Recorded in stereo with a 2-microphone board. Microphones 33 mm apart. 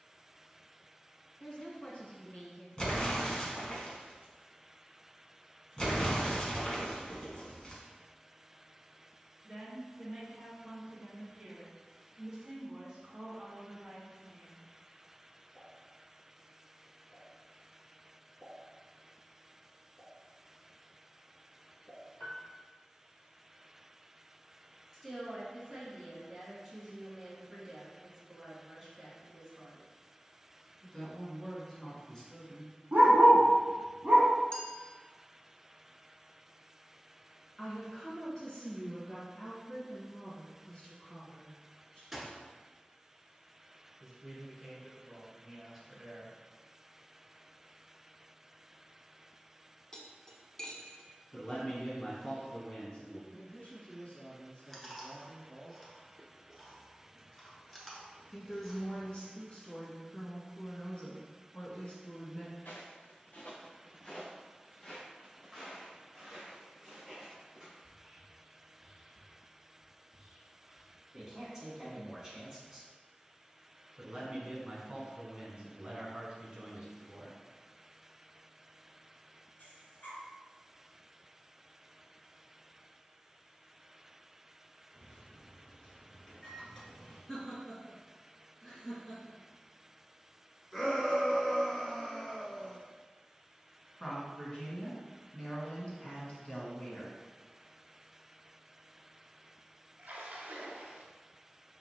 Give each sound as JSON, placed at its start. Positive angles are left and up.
{"t": 1.4, "sound": "a woman speaking", "side_deg": 30, "distance_m": 1.1}
{"t": 2.8, "sound": "an explosion", "side_deg": 30, "distance_m": 1.4}
{"t": 9.4, "sound": "a woman speaking", "side_deg": -20, "distance_m": 1.4}
{"t": 15.6, "sound": "a pop", "side_deg": 25, "distance_m": 1.8}
{"t": 22.2, "sound": "a piano", "side_deg": 65, "distance_m": 0.9}
{"t": 24.9, "sound": "a woman speaking", "side_deg": 0, "distance_m": 1.3}
{"t": 30.8, "sound": "a woman speaking", "side_deg": 20, "distance_m": 1.3}
{"t": 32.9, "sound": "a dog barking", "side_deg": -60, "distance_m": 1.4}
{"t": 34.5, "sound": "a clink", "side_deg": 25, "distance_m": 0.8}
{"t": 37.6, "sound": "a woman speaking", "side_deg": 25, "distance_m": 1.5}
{"t": 42.1, "sound": "a gunshot", "side_deg": 0, "distance_m": 0.9}
{"t": 44.0, "sound": "a man speaking", "side_deg": -5, "distance_m": 1.3}
{"t": 49.9, "sound": "cutlery clinking", "side_deg": 20, "distance_m": 0.6}
{"t": 51.3, "sound": "a man speaking", "side_deg": 25, "distance_m": 1.2}
{"t": 53.3, "sound": "a man speaking", "side_deg": 45, "distance_m": 1.8}
{"t": 54.7, "sound": "chewing", "side_deg": 10, "distance_m": 1.2}
{"t": 58.3, "sound": "a woman speaking", "side_deg": 35, "distance_m": 1.4}
{"t": 62.6, "sound": "footsteps", "side_deg": 65, "distance_m": 1.0}
{"t": 67.8, "sound": "whispering", "side_deg": -10, "distance_m": 1.5}
{"t": 71.1, "sound": "a man speaking", "side_deg": -10, "distance_m": 1.5}
{"t": 74.0, "sound": "a man speaking", "side_deg": -30, "distance_m": 1.2}
{"t": 79.6, "sound": "breathing", "side_deg": 55, "distance_m": 1.5}
{"t": 84.9, "sound": "a microwave", "side_deg": 5, "distance_m": 1.9}
{"t": 87.3, "sound": "laughter", "side_deg": 15, "distance_m": 1.9}
{"t": 90.7, "sound": "a shout", "side_deg": 15, "distance_m": 1.4}
{"t": 94.0, "sound": "a woman speaking", "side_deg": 30, "distance_m": 1.6}
{"t": 100.0, "sound": "a splash", "side_deg": -65, "distance_m": 0.7}